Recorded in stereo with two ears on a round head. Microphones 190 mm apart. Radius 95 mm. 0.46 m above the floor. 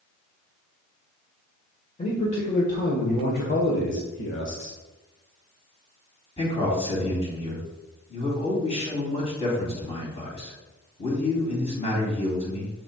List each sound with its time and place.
2.0 s a man speaking: 30° left (ahead or behind), 1.6 m; by 4.8 s 60° left (ahead or behind), 1.7 m
6.4 s a man speaking: 30° left (ahead or behind), 2.5 m